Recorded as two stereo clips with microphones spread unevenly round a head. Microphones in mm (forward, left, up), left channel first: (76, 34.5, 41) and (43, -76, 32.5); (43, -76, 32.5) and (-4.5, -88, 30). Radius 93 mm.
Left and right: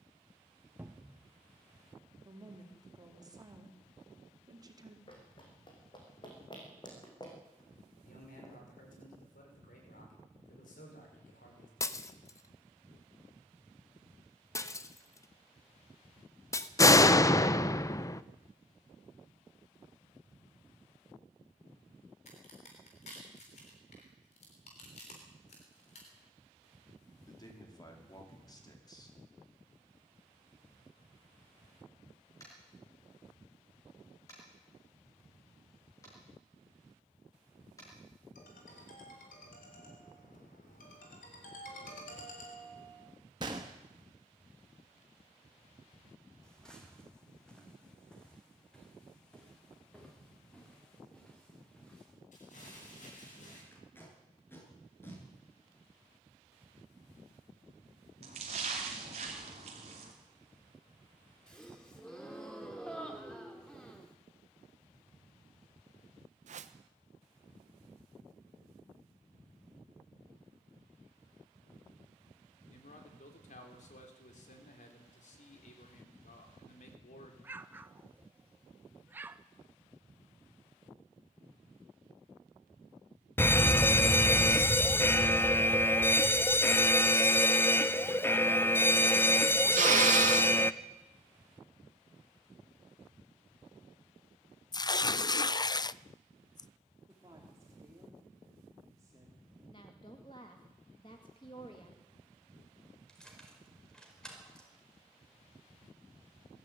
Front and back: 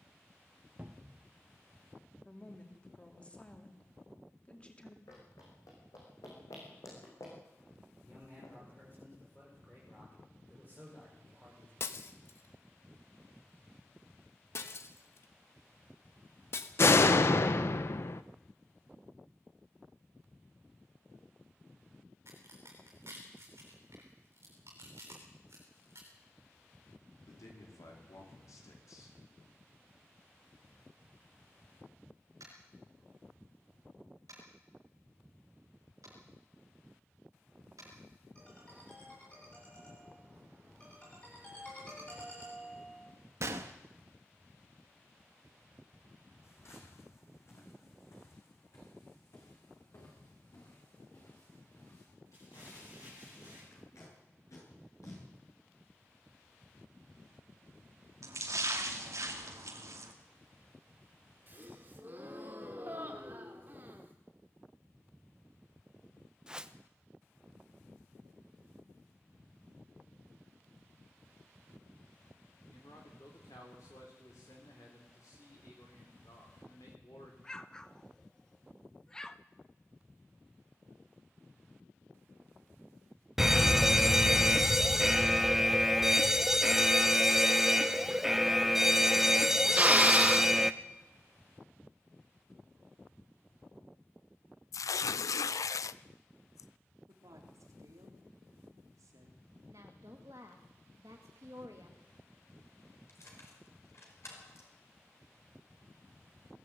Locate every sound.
0.8 s a cupboard door: straight behind, 0.7 m
2.2 s a woman speaking: 50° right, 4 m
5.1 s running footsteps: 35° left, 5.5 m; by 8.5 s 15° left, 7 m
8.0 s a man speaking: 90° left, 6 m
11.8 s breaking glass: 20° left, 1.0 m
16.8 s a door slam: 25° left, 0.6 m
22.2 s a crack: 125° left, 3.5 m
27.3 s a man speaking: 20° left, 5 m
32.4 s tapping: 145° left, 4 m
38.4 s a ringtone: 100° left, 3.5 m
43.4 s a gunshot: 175° right, 1.1 m
46.4 s footsteps: 10° right, 4.5 m; by 52.1 s 5° right, 11 m
52.3 s crumpling: 70° left, 9 m
53.7 s tape being pulled: 5° left, 9 m
58.2 s a splash: 160° right, 2.5 m
61.5 s a gasp: 150° left, 1.3 m
66.5 s a whoosh: 90° right, 1.1 m
72.7 s a man speaking: 65° left, 3.5 m
77.4 s an explosion: 40° right, 0.7 m
83.4 s a fire alarm: 125° left, 0.7 m
89.7 s a drill: 110° right, 1.0 m
94.7 s tearing paper: 15° left, 0.5 m
97.1 s a woman speaking: straight behind, 3.5 m
99.7 s a woman speaking: 140° left, 2 m
103.1 s keys jangling: 10° right, 5 m